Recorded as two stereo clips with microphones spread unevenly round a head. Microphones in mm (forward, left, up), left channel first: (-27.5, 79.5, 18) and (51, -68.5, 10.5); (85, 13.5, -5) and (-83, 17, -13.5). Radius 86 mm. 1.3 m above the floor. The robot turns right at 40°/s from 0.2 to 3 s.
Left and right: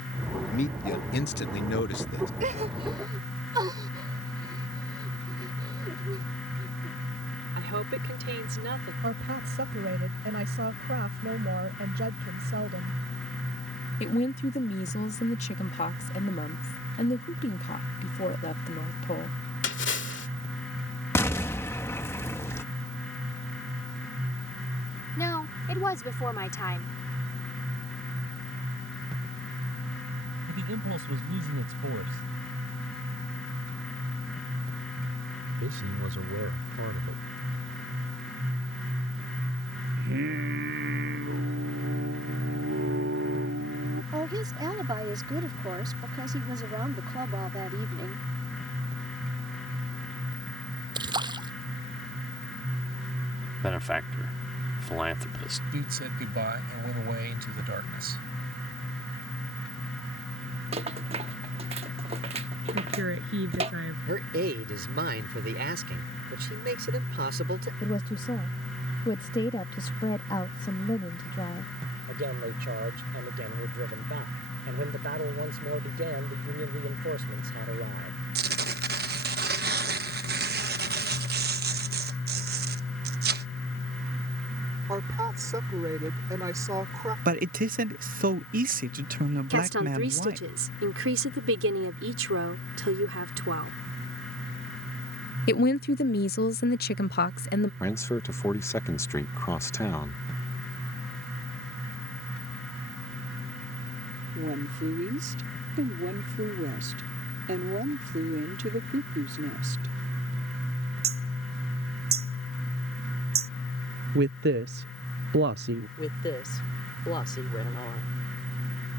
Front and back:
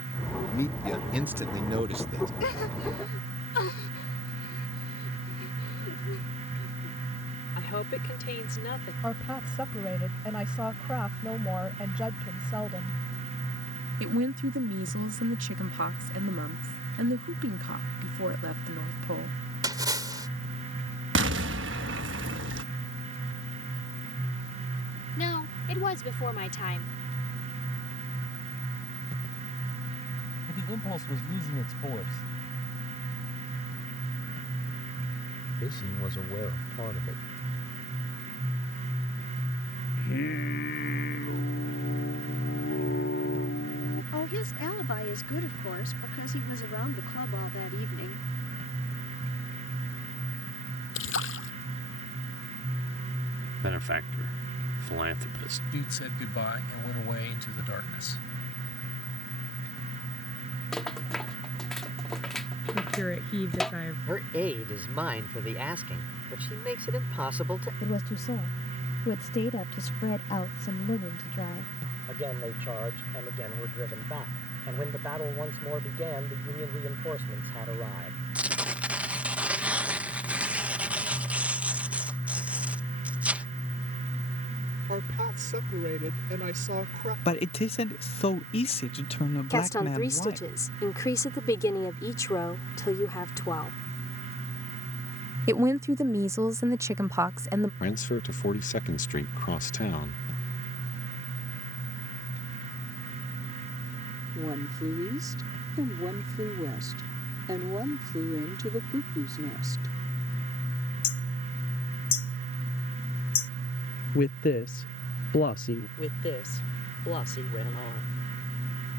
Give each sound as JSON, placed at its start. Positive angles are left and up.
{"t": 0.5, "sound": "a man speaking", "azimuth_deg": 70}
{"t": 2.4, "sound": "a gasp", "azimuth_deg": -20}
{"t": 7.5, "sound": "a woman speaking", "azimuth_deg": -40}
{"t": 9.0, "sound": "a woman speaking", "azimuth_deg": -95}
{"t": 14.0, "sound": "a woman speaking", "azimuth_deg": 170}
{"t": 19.6, "sound": "a splash", "azimuth_deg": 110}
{"t": 21.1, "sound": "an explosion", "azimuth_deg": -165}
{"t": 25.2, "sound": "a woman speaking", "azimuth_deg": 45}
{"t": 30.5, "sound": "a man speaking", "azimuth_deg": -70}
{"t": 35.6, "sound": "a man speaking", "azimuth_deg": -65}
{"t": 40.0, "sound": "singing", "azimuth_deg": -35}
{"t": 44.1, "sound": "a woman speaking", "azimuth_deg": 5}
{"t": 51.0, "sound": "a splash", "azimuth_deg": 5}
{"t": 53.6, "sound": "a man speaking", "azimuth_deg": -155}
{"t": 55.7, "sound": "a man speaking", "azimuth_deg": -30}
{"t": 60.7, "sound": "a rattle", "azimuth_deg": -80}
{"t": 62.7, "sound": "a woman speaking", "azimuth_deg": -90}
{"t": 64.1, "sound": "a man speaking", "azimuth_deg": -100}
{"t": 67.8, "sound": "a woman speaking", "azimuth_deg": 55}
{"t": 72.1, "sound": "a man speaking", "azimuth_deg": -100}
{"t": 78.3, "sound": "tearing paper", "azimuth_deg": -100}
{"t": 84.9, "sound": "a woman speaking", "azimuth_deg": -135}
{"t": 87.2, "sound": "a man speaking", "azimuth_deg": -55}
{"t": 89.5, "sound": "a woman speaking", "azimuth_deg": -75}
{"t": 95.5, "sound": "a woman speaking", "azimuth_deg": 110}
{"t": 97.8, "sound": "a man speaking", "azimuth_deg": 45}
{"t": 104.3, "sound": "a woman speaking", "azimuth_deg": -110}
{"t": 111.0, "sound": "hammering", "azimuth_deg": -35}
{"t": 114.2, "sound": "a woman speaking", "azimuth_deg": -45}
{"t": 116.0, "sound": "a woman speaking", "azimuth_deg": 55}